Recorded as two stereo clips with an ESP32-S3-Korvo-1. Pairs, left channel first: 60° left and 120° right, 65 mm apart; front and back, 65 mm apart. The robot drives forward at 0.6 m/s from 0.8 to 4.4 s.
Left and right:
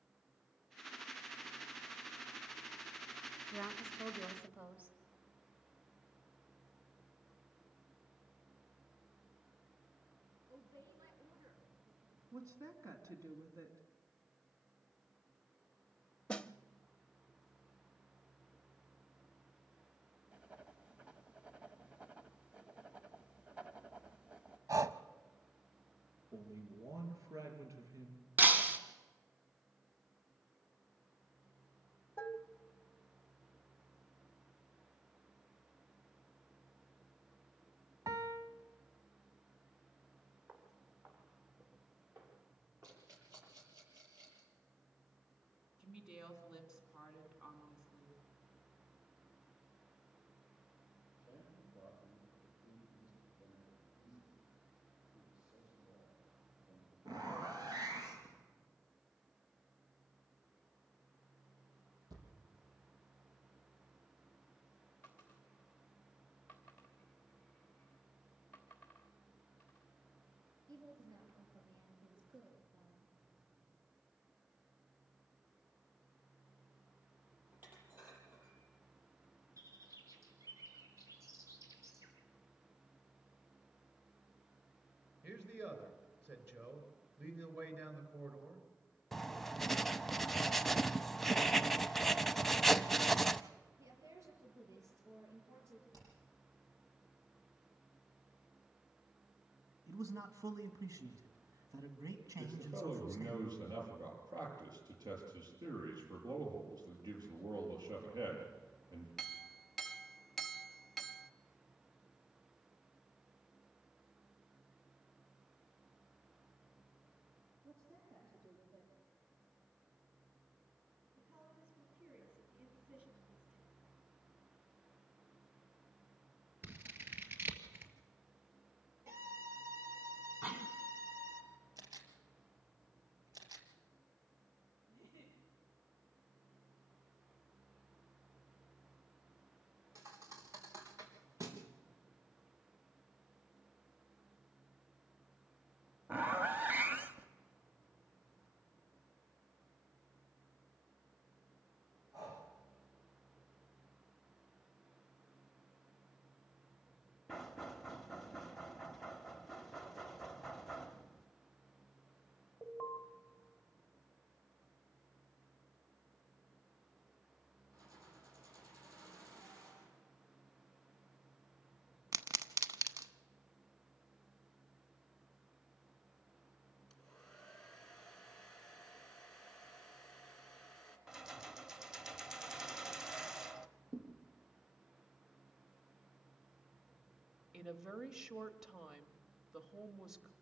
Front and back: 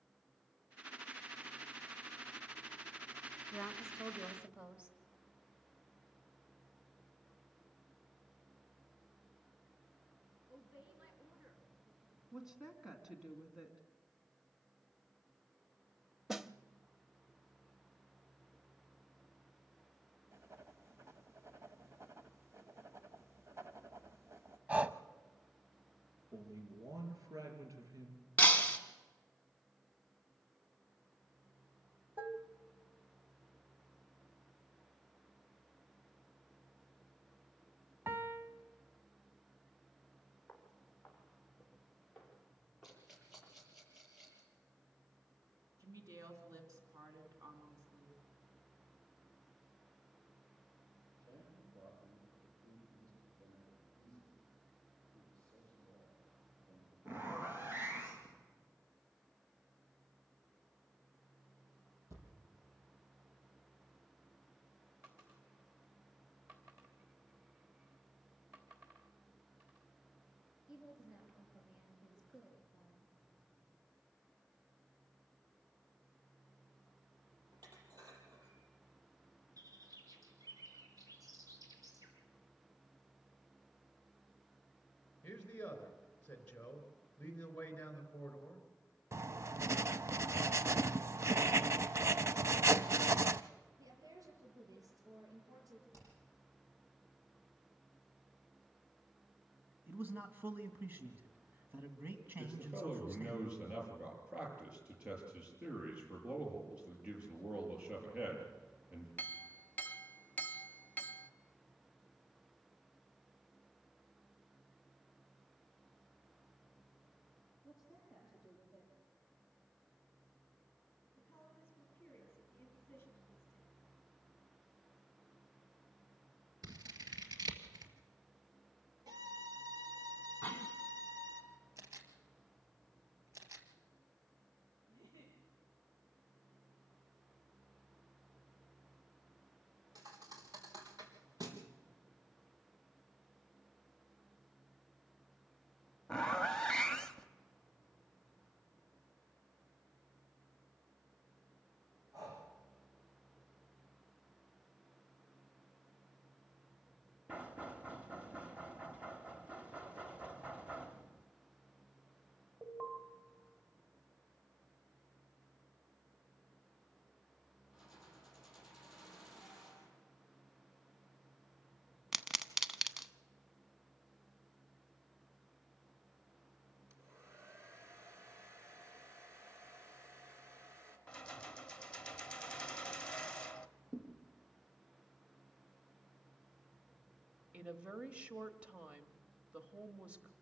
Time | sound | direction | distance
3.5 | a woman speaking | 85° right | 1.4 m
10.5 | a woman speaking | 110° right | 3.5 m
12.3 | a woman speaking | 100° right | 2 m
16.3 | a snare drum | 110° left | 0.6 m
20.3 | writing | straight behind | 1.2 m
24.7 | breathing | 115° right | 0.7 m
26.3 | a man speaking | 155° right | 4 m
28.4 | breaking glass | 60° right | 1.4 m
32.2 | dishes clattering | 125° left | 1.0 m
38.1 | a piano | 130° right | 1.1 m
40.5 | footsteps | 75° right | 6 m
42.8 | a rattle | 95° right | 8 m
45.8 | a woman speaking | 160° left | 3.5 m
51.2 | a man speaking | 175° right | 9.5 m
57.0 | a zipper | 120° right | 4.5 m
62.1 | a thud | 135° right | 4.5 m
65.0 | a dropped coin | 130° left | 3 m
70.7 | a woman speaking | 100° right | 5.5 m
77.5 | dishes clattering | straight behind | 6 m
79.6 | a bird | 160° right | 4.5 m
85.2 | a man speaking | 65° right | 3.5 m
89.1 | writing | 145° left | 0.5 m
93.8 | a woman speaking | 160° right | 6.5 m
95.9 | hammering | 140° right | 9.5 m
99.9 | a man speaking | 125° right | 2 m
102.4 | a man speaking | 105° right | 6 m
109.2 | a clink | 20° right | 0.5 m
117.6 | a woman speaking | 95° right | 9.5 m
121.2 | a woman speaking | 60° right | 6.5 m
126.6 | scissors | 175° right | 1.7 m
129.1 | a violin | 170° right | 1.5 m
130.4 | a cough | 60° right | 1.9 m
131.8 | a camera shutter | 140° right | 1.9 m
134.9 | a giggle | 160° right | 6.5 m
139.9 | a thud | 160° right | 3.5 m
146.1 | a zipper | 75° right | 0.9 m
152.1 | breathing | 145° right | 9.5 m
157.3 | knocking | 145° left | 1.3 m
162.6 | an alarm | 125° left | 2.5 m
167.7 | keys jangling | 100° right | 7.5 m
172.1 | a pop | 95° right | 0.7 m
176.9 | a hair dryer | 140° left | 2 m
181.1 | keys jangling | 50° right | 0.8 m
183.9 | a thud | 115° right | 3 m
187.5 | a woman speaking | 175° left | 1.2 m